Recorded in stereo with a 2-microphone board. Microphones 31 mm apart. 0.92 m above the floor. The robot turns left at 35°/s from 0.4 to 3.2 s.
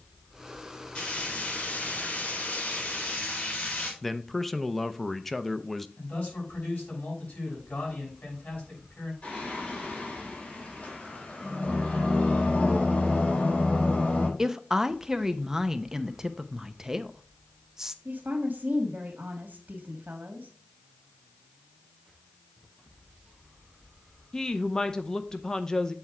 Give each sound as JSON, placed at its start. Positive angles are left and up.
{"t": 0.9, "sound": "frying", "azimuth_deg": 145, "distance_m": 4.5}
{"t": 4.0, "sound": "a man speaking", "side_deg": 5, "distance_m": 0.6}
{"t": 6.0, "sound": "a man speaking", "side_deg": 70, "distance_m": 6.0}
{"t": 9.2, "sound": "singing", "side_deg": 50, "distance_m": 5.0}
{"t": 14.4, "sound": "a woman speaking", "side_deg": -15, "distance_m": 0.7}
{"t": 18.1, "sound": "a woman speaking", "side_deg": -75, "distance_m": 1.6}
{"t": 24.3, "sound": "a woman speaking", "side_deg": 20, "distance_m": 0.7}